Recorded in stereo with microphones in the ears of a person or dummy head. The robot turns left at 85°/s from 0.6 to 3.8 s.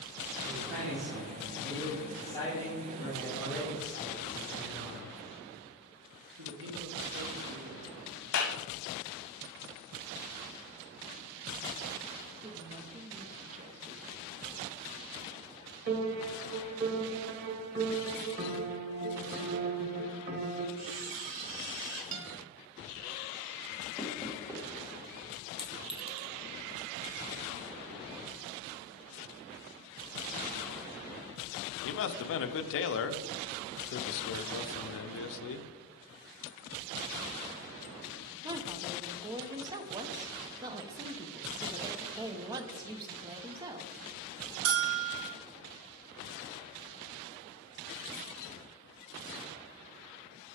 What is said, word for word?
Nice. Really exciting for the race. He must have been a good tailor. Said the square person, obviously. My father was a boy himself once. Not like some people, so they only once used to play themselves.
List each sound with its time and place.
0.4 s a man speaking: 50° right, 2 m; by 5.1 s 40° left, 2 m
6.3 s a man speaking: 75° right (ahead or behind), 1.5 m
8.3 s a clap: 70° left (ahead or behind), 0.7 m
12.4 s a woman speaking: 35° right (ahead or behind), 0.6 m
15.9 s a piano: 50° right (ahead or behind), 1.3 m
20.8 s cutlery clinking: 60° right (ahead or behind), 2 m
22.1 s a guitar: 70° right (ahead or behind), 1.0 m
24.0 s knocking: 5° left (ahead or behind), 1.4 m
25.6 s a clink: 5° right (ahead or behind), 0.9 m
31.8 s a man speaking: 70° left (ahead or behind), 0.5 m
38.4 s a woman speaking: 20° right (ahead or behind), 0.7 m
44.6 s a bell: 75° right (ahead or behind), 1.2 m